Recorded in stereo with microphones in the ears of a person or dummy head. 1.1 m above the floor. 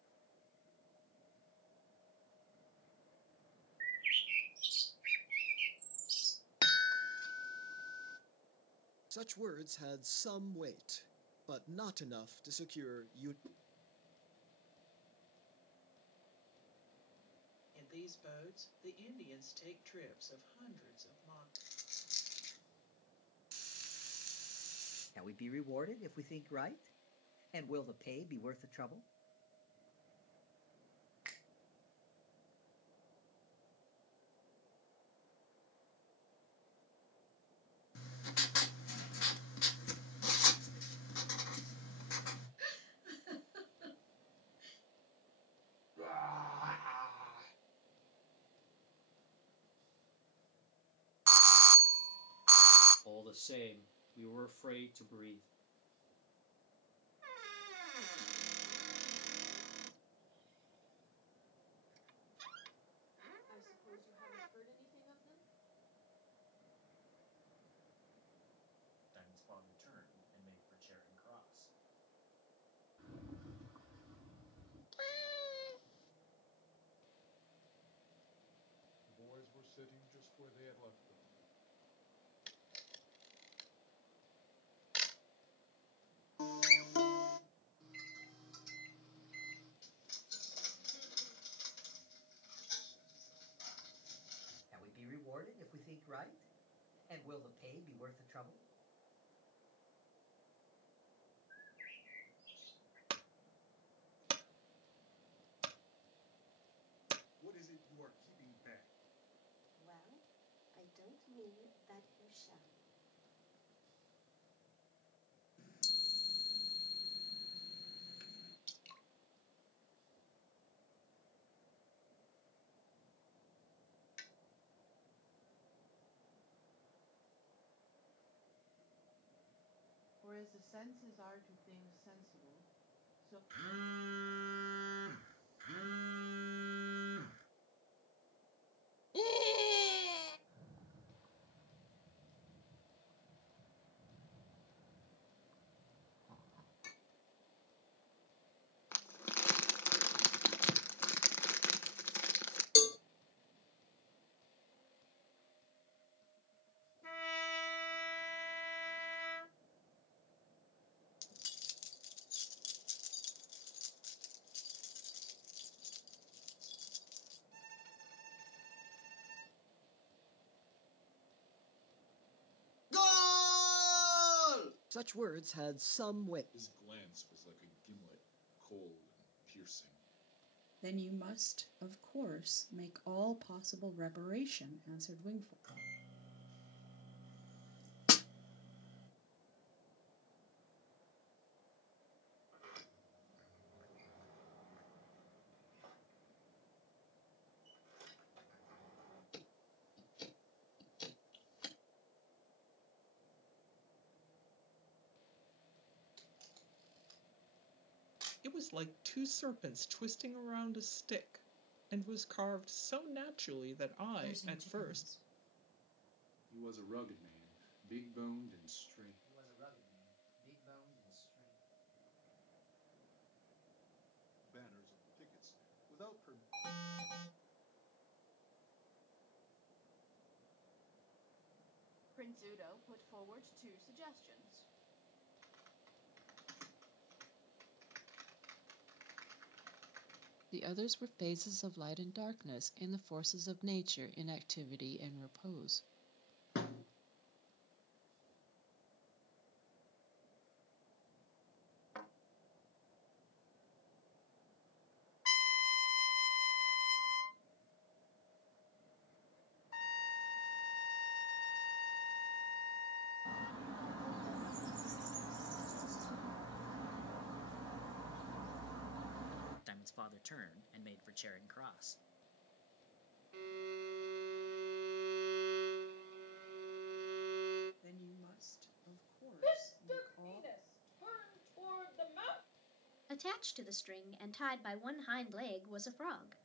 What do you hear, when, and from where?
3.8 s a bird: 40° right (ahead or behind), 1.3 m
6.6 s a chime: 25° left (ahead or behind), 1.2 m
9.1 s a man speaking: 55° right (ahead or behind), 0.6 m
13.4 s a whoosh: 15° right (ahead or behind), 1.3 m
17.7 s a woman speaking: 40° left (ahead or behind), 5 m
21.6 s a dropped coin: 70° left (ahead or behind), 1.1 m
23.5 s frying: 45° right (ahead or behind), 6 m
25.1 s a man speaking: 60° left (ahead or behind), 1.0 m
31.2 s a finger snap: 5° right (ahead or behind), 1.5 m
38.0 s writing: 70° left (ahead or behind), 2 m
42.6 s a giggle: 45° right (ahead or behind), 6.5 m
46.0 s a scream: 20° right (ahead or behind), 5.5 m
51.3 s a doorbell: 15° right (ahead or behind), 0.6 m
53.0 s a man speaking: 35° left (ahead or behind), 2.0 m
57.2 s a squeak: 65° right (ahead or behind), 1.0 m
63.5 s a woman speaking: 25° left (ahead or behind), 4 m
69.1 s a man speaking: 20° right (ahead or behind), 6.5 m
73.0 s a rattle: 20° right (ahead or behind), 9.5 m
74.9 s a cat meowing: 25° left (ahead or behind), 0.7 m
79.1 s a man speaking: 45° left (ahead or behind), 3.5 m
82.5 s a camera shutter: centre (ahead or behind), 2.5 m
86.4 s a guitar: 75° left (ahead or behind), 1.5 m
87.8 s a microwave: centre (ahead or behind), 3.5 m
89.8 s a dropped coin: 60° left (ahead or behind), 1.7 m
94.7 s a man speaking: 5° right (ahead or behind), 5 m
101.5 s a bird: 20° left (ahead or behind), 2.5 m
103.1 s a clunk: 20° right (ahead or behind), 0.7 m
107.4 s a man speaking: 70° left (ahead or behind), 3.5 m
109.8 s a woman speaking: 5° left (ahead or behind), 4 m
115.6 s a chime: 45° left (ahead or behind), 0.8 m
118.7 s dripping: 5° left (ahead or behind), 2.5 m
124.2 s tapping: 60° left (ahead or behind), 1.2 m
130.2 s a woman speaking: centre (ahead or behind), 2 m
133.5 s a phone buzzing: 35° right (ahead or behind), 3.5 m
139.1 s a scream: 20° left (ahead or behind), 1.2 m
140.5 s a rattle: 15° right (ahead or behind), 2.5 m
146.8 s a clink: 70° left (ahead or behind), 1.5 m
148.9 s crumpling: 10° left (ahead or behind), 1.0 m
152.8 s a cowbell: 35° left (ahead or behind), 0.6 m
157.0 s a trumpet: 15° left (ahead or behind), 6 m
161.2 s keys jangling: 65° left (ahead or behind), 0.8 m
167.5 s a violin: 50° right (ahead or behind), 2.5 m
172.9 s a shout: 65° left (ahead or behind), 3 m
174.9 s a man speaking: 10° right (ahead or behind), 0.5 m
176.5 s a man speaking: 40° left (ahead or behind), 3 m
180.8 s a woman speaking: 50° right (ahead or behind), 1.1 m
185.6 s a microwave: 55° right (ahead or behind), 4 m
188.1 s a snare drum: 80° left, 0.7 m
192.5 s a sliding door: 30° right (ahead or behind), 6 m
199.3 s ticking: 25° left (ahead or behind), 3.5 m
206.2 s a camera shutter: 20° right (ahead or behind), 4 m
208.4 s a woman speaking: 35° right (ahead or behind), 1.1 m
214.2 s a woman speaking: 70° left (ahead or behind), 6.5 m
216.5 s a man speaking: 35° right (ahead or behind), 2.5 m
219.2 s a man speaking: 35° right (ahead or behind), 7 m
224.4 s a man speaking: 20° left (ahead or behind), 2 m
226.5 s an alarm: 25° right (ahead or behind), 8 m
232.2 s a woman speaking: 5° right (ahead or behind), 1.7 m
235.4 s typing on a keyboard: 10° right (ahead or behind), 1.1 m
240.5 s a woman speaking: 35° right (ahead or behind), 0.6 m
246.6 s a thud: 55° left (ahead or behind), 2.5 m
251.9 s a thud: 10° left (ahead or behind), 5 m
255.2 s a trumpet: 70° left (ahead or behind), 0.8 m
259.7 s a trumpet: 85° left, 0.7 m
263.2 s a bird: 20° right (ahead or behind), 5.5 m
269.7 s a man speaking: 60° left (ahead or behind), 0.8 m
273.3 s a violin: 65° right (ahead or behind), 0.8 m
277.8 s a woman speaking: 65° left (ahead or behind), 1.8 m
279.4 s a shout: 35° left (ahead or behind), 0.9 m
283.1 s a woman speaking: centre (ahead or behind), 1.7 m